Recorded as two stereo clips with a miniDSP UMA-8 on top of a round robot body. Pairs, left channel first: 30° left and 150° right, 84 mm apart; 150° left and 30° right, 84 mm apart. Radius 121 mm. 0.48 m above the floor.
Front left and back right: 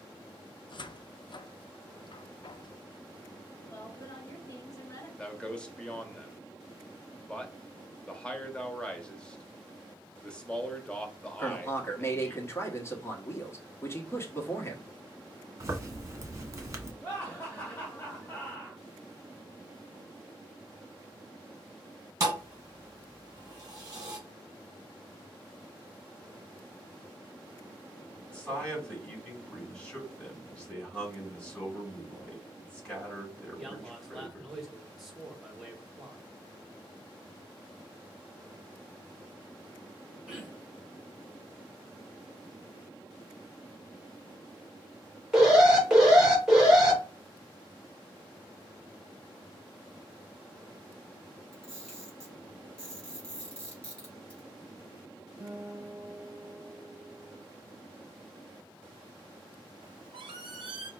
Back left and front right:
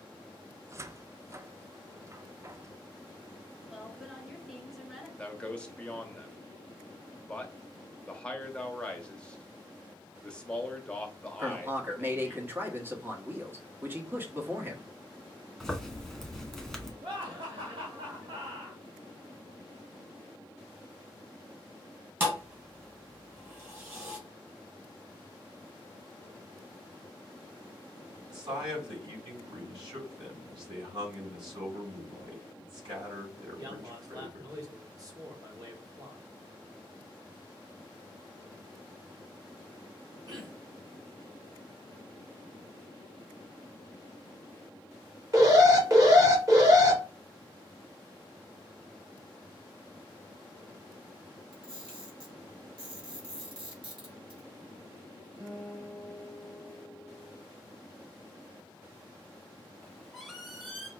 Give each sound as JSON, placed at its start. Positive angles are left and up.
{"t": 0.7, "sound": "a cupboard door", "azimuth_deg": 25, "distance_m": 0.5}
{"t": 3.7, "sound": "a woman speaking", "azimuth_deg": 55, "distance_m": 1.7}
{"t": 5.2, "sound": "a man speaking", "azimuth_deg": 90, "distance_m": 1.1}
{"t": 11.4, "sound": "a man speaking", "azimuth_deg": 10, "distance_m": 1.4}
{"t": 15.6, "sound": "a zipper", "azimuth_deg": -125, "distance_m": 1.3}
{"t": 17.0, "sound": "laughter", "azimuth_deg": -40, "distance_m": 1.9}
{"t": 22.2, "sound": "a thud", "azimuth_deg": -95, "distance_m": 1.3}
{"t": 28.3, "sound": "a man speaking", "azimuth_deg": -50, "distance_m": 3.5}
{"t": 33.6, "sound": "a man speaking", "azimuth_deg": -60, "distance_m": 1.7}
{"t": 40.3, "sound": "throat clearing", "azimuth_deg": -70, "distance_m": 1.4}
{"t": 45.3, "sound": "an alarm", "azimuth_deg": -65, "distance_m": 2.0}
{"t": 51.5, "sound": "a camera shutter", "azimuth_deg": -50, "distance_m": 3.0}
{"t": 55.4, "sound": "a guitar", "azimuth_deg": -80, "distance_m": 1.8}
{"t": 59.8, "sound": "a squeak", "azimuth_deg": -120, "distance_m": 0.8}